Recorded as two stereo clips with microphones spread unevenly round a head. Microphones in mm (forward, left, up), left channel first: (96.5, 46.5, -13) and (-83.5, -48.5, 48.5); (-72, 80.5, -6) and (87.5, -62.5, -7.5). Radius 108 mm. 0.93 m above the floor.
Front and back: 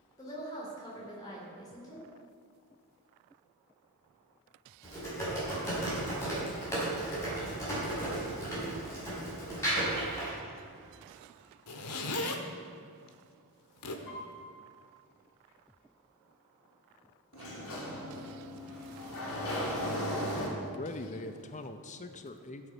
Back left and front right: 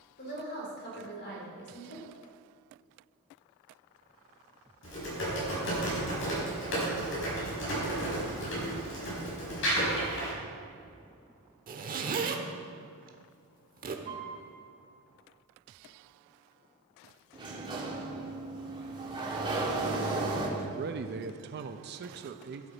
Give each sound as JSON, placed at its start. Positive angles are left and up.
{"t": 0.2, "sound": "a woman speaking", "azimuth_deg": 95, "distance_m": 3.5}
{"t": 4.8, "sound": "typing on a keyboard", "azimuth_deg": 105, "distance_m": 5.0}
{"t": 11.7, "sound": "a zipper", "azimuth_deg": 10, "distance_m": 1.1}
{"t": 14.1, "sound": "a piano", "azimuth_deg": -5, "distance_m": 4.5}
{"t": 17.3, "sound": "a sliding door", "azimuth_deg": 25, "distance_m": 2.5}
{"t": 20.6, "sound": "a man speaking", "azimuth_deg": -10, "distance_m": 0.6}